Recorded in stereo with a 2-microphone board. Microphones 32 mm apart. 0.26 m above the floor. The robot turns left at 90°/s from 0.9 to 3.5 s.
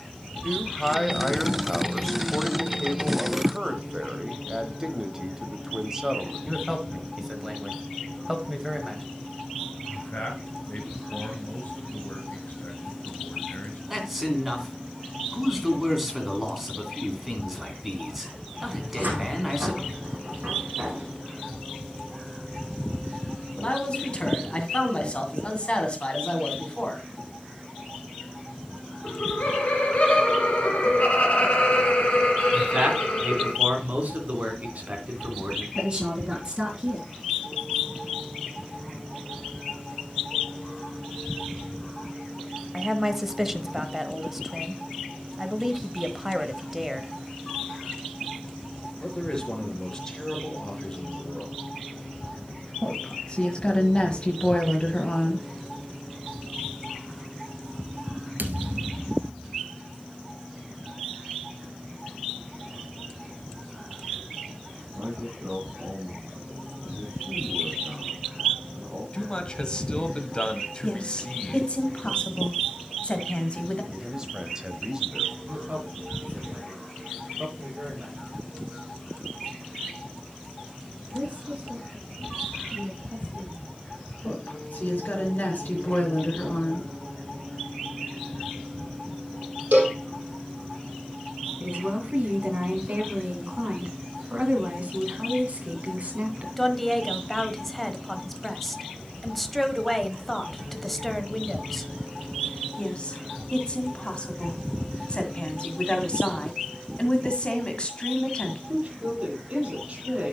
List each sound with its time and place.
0.4 s a man speaking: 15° left (ahead or behind), 0.9 m; by 6.5 s 20° right (ahead or behind), 0.9 m
6.5 s a man speaking: 10° right (ahead or behind), 1.6 m
9.9 s a man speaking: 70° left (ahead or behind), 4.5 m
13.9 s a man speaking: 10° right (ahead or behind), 2.5 m
18.8 s a cupboard door: 60° right (ahead or behind), 5 m
23.6 s a man speaking: 35° left (ahead or behind), 2.5 m
29.0 s laughter: 50° left (ahead or behind), 2.5 m
32.5 s a man speaking: 55° right (ahead or behind), 2.5 m
35.8 s a woman speaking: 35° right (ahead or behind), 3.5 m
42.7 s a woman speaking: 10° right (ahead or behind), 0.9 m
49.0 s a man speaking: 20° left (ahead or behind), 4 m
52.8 s a woman speaking: 30° left (ahead or behind), 1.2 m
58.4 s a thud: 85° right, 1.0 m
64.9 s a man speaking: 70° right (ahead or behind), 4 m
69.1 s a man speaking: 30° left (ahead or behind), 1.2 m
70.8 s a woman speaking: 40° left (ahead or behind), 1.6 m
73.9 s a man speaking: 20° right (ahead or behind), 1.1 m
75.5 s a man speaking: 50° right (ahead or behind), 6 m
81.1 s a woman speaking: 50° right (ahead or behind), 3.5 m
84.2 s a woman speaking: 60° left (ahead or behind), 3.5 m
89.7 s a cowbell: 80° right, 3.5 m
91.6 s a woman speaking: 55° right (ahead or behind), 2 m
96.6 s a woman speaking: 5° left (ahead or behind), 1.1 m
102.8 s a woman speaking: 35° left (ahead or behind), 1.8 m
108.7 s a woman speaking: 45° right (ahead or behind), 7 m